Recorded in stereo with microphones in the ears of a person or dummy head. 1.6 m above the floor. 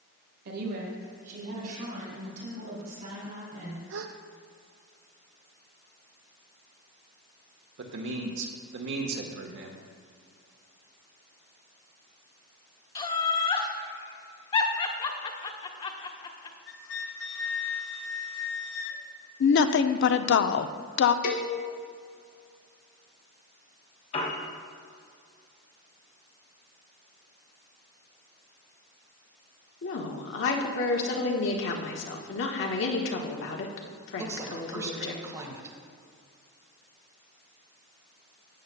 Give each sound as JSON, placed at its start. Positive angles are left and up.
{"t": 0.5, "sound": "a woman speaking", "side_deg": -55, "distance_m": 1.4}
{"t": 3.9, "sound": "a gasp", "side_deg": -80, "distance_m": 0.7}
{"t": 7.8, "sound": "a man speaking", "side_deg": -70, "distance_m": 1.3}
{"t": 12.9, "sound": "laughter", "side_deg": 30, "distance_m": 1.2}
{"t": 16.7, "sound": "a flute", "side_deg": 85, "distance_m": 0.8}
{"t": 19.4, "sound": "a woman speaking", "side_deg": 65, "distance_m": 0.5}
{"t": 21.2, "sound": "a cowbell", "side_deg": 55, "distance_m": 0.9}
{"t": 24.1, "sound": "a piano", "side_deg": 35, "distance_m": 2.5}
{"t": 29.8, "sound": "a woman speaking", "side_deg": 70, "distance_m": 1.4}
{"t": 34.2, "sound": "a woman speaking", "side_deg": -20, "distance_m": 1.7}